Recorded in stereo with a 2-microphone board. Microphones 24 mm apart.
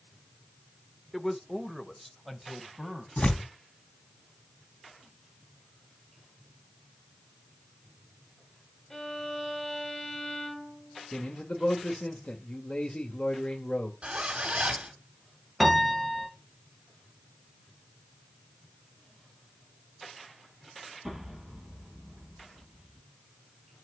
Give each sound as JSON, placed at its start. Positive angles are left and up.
{"t": 1.1, "sound": "a man speaking", "side_deg": 0, "distance_m": 1.1}
{"t": 3.2, "sound": "tearing paper", "side_deg": 70, "distance_m": 4.0}
{"t": 8.9, "sound": "a violin", "side_deg": 20, "distance_m": 1.7}
{"t": 11.1, "sound": "a man speaking", "side_deg": 50, "distance_m": 1.9}
{"t": 14.0, "sound": "a zipper", "side_deg": -50, "distance_m": 2.5}
{"t": 15.6, "sound": "a piano", "side_deg": 10, "distance_m": 3.0}
{"t": 21.1, "sound": "an explosion", "side_deg": -5, "distance_m": 6.0}